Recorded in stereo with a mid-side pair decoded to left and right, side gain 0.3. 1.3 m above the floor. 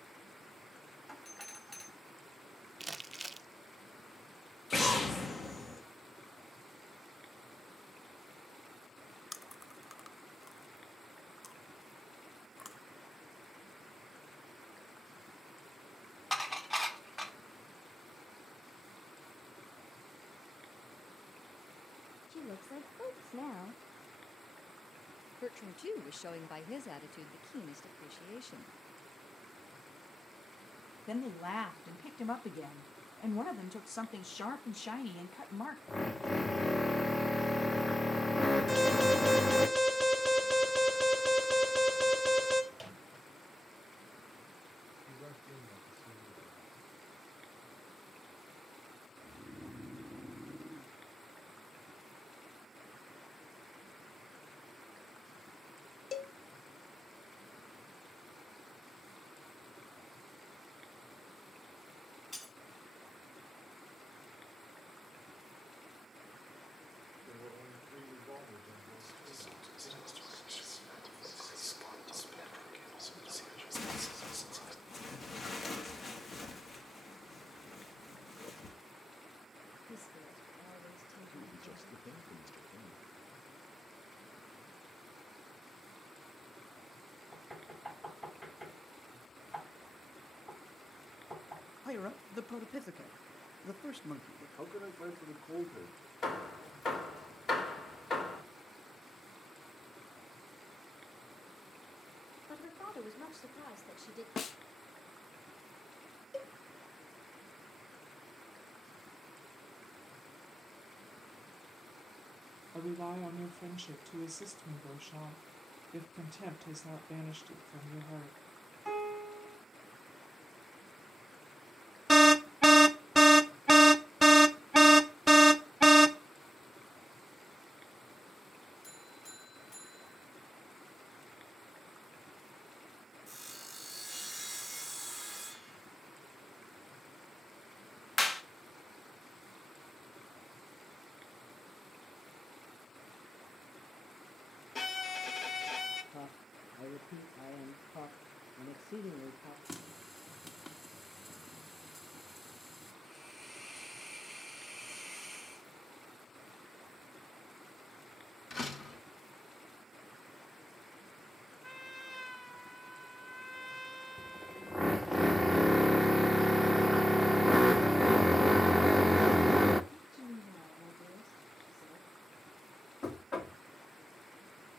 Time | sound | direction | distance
1.1 | a doorbell | 10° left | 3.5 m
2.8 | crumpling | 20° right | 0.6 m
4.7 | an explosion | 45° left | 1.5 m
9.3 | chewing | 30° left | 0.7 m
16.3 | dishes clattering | 10° left | 1.5 m
22.3 | a woman speaking | 45° left | 0.8 m
25.4 | a woman speaking | 50° left | 0.5 m
31.1 | a woman speaking | 60° left | 1.7 m
35.9 | a drill | 30° left | 1.0 m
38.7 | an alarm | straight ahead | 5 m
42.7 | a microwave | 5° right | 4 m
45.1 | a man speaking | straight ahead | 6 m
49.2 | snoring | 10° left | 0.8 m
56.1 | a cowbell | 60° left | 0.6 m
62.3 | breaking glass | 15° left | 7 m
67.3 | a man speaking | 30° left | 4.5 m
69.0 | whispering | 15° left | 1.7 m
73.8 | tearing paper | 50° left | 1.7 m
79.9 | a woman speaking | 60° left | 2.5 m
81.3 | a man speaking | 50° left | 1.3 m
87.3 | knocking | 25° left | 6 m
91.8 | a man speaking | 30° left | 1.1 m
94.6 | a man speaking | 25° left | 3 m
96.2 | hammering | 65° left | 3 m
102.5 | a woman speaking | 50° left | 3 m
104.4 | a snare drum | 65° left | 0.6 m
106.3 | a cowbell | 30° left | 1.2 m
112.7 | a woman speaking | 10° right | 3 m
118.8 | a piano | 10° left | 7 m
122.1 | an alarm | 10° right | 0.9 m
128.8 | a buzzer | 65° left | 3 m
133.3 | sawing | 5° right | 1.0 m
138.2 | a clap | 35° left | 1.3 m
144.8 | a violin | 55° left | 0.9 m
146.1 | a man speaking | 60° left | 1.2 m
149.7 | a running tap | 15° left | 1.4 m
153.0 | a hiss | 10° left | 6 m
158.5 | a door slam | 50° left | 2 m
161.6 | a trumpet | 15° left | 1.4 m
164.2 | a drill | 5° left | 1.1 m
169.9 | a woman speaking | 45° left | 2 m
173.0 | knocking | 50° left | 3 m